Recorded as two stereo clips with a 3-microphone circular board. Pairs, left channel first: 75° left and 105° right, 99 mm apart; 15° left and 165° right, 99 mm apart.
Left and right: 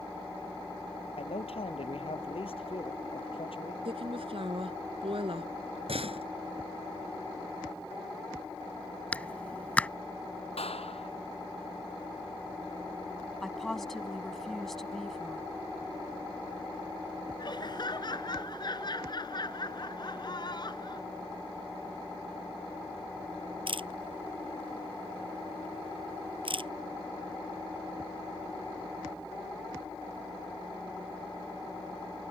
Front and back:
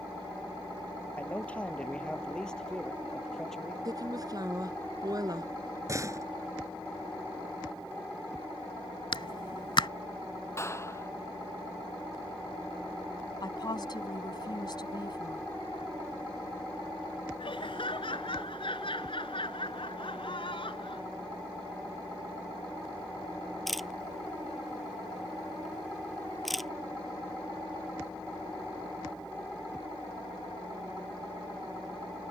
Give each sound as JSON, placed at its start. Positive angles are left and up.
{"t": 1.1, "sound": "a man speaking", "azimuth_deg": 90}
{"t": 3.9, "sound": "a woman speaking", "azimuth_deg": -120}
{"t": 5.9, "sound": "a door slam", "azimuth_deg": -110}
{"t": 9.1, "sound": "a clap", "azimuth_deg": 5}
{"t": 10.6, "sound": "a clap", "azimuth_deg": 75}
{"t": 13.4, "sound": "a woman speaking", "azimuth_deg": -10}
{"t": 17.4, "sound": "laughter", "azimuth_deg": 35}
{"t": 23.7, "sound": "a camera shutter", "azimuth_deg": -75}